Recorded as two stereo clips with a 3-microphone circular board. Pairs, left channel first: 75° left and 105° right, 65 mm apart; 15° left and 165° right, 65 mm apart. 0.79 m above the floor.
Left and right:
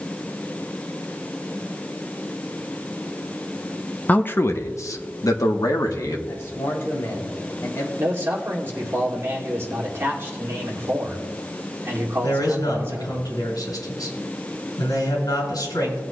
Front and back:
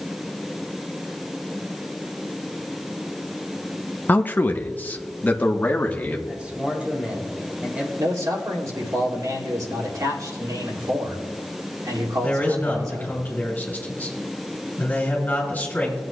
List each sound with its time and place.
4.1 s a man speaking: 35° left, 0.6 m; by 6.2 s 80° left, 1.4 m
6.3 s a man speaking: 125° left, 4 m
8.0 s a man speaking: 155° right, 2 m
12.2 s a man speaking: 80° left, 4 m